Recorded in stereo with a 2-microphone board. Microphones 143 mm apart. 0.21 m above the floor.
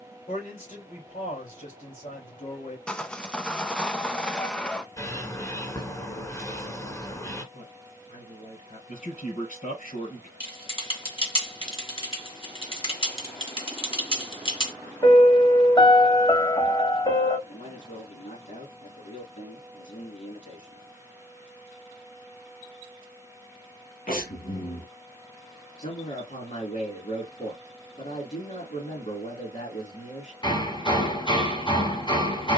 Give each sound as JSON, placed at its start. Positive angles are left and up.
{"t": 0.3, "sound": "a man speaking", "side_deg": 70, "distance_m": 3.5}
{"t": 2.9, "sound": "sawing", "side_deg": 5, "distance_m": 0.5}
{"t": 5.0, "sound": "a bird", "side_deg": 25, "distance_m": 1.5}
{"t": 7.5, "sound": "a man speaking", "side_deg": 65, "distance_m": 3.5}
{"t": 8.9, "sound": "a man speaking", "side_deg": 65, "distance_m": 3.5}
{"t": 10.4, "sound": "typing on a keyboard", "side_deg": 40, "distance_m": 1.6}
{"t": 15.0, "sound": "a piano", "side_deg": 30, "distance_m": 1.1}
{"t": 17.5, "sound": "a man speaking", "side_deg": 60, "distance_m": 3.0}
{"t": 24.1, "sound": "breathing", "side_deg": 80, "distance_m": 2.0}
{"t": 25.8, "sound": "a man speaking", "side_deg": 55, "distance_m": 3.0}
{"t": 30.4, "sound": "hammering", "side_deg": 35, "distance_m": 1.8}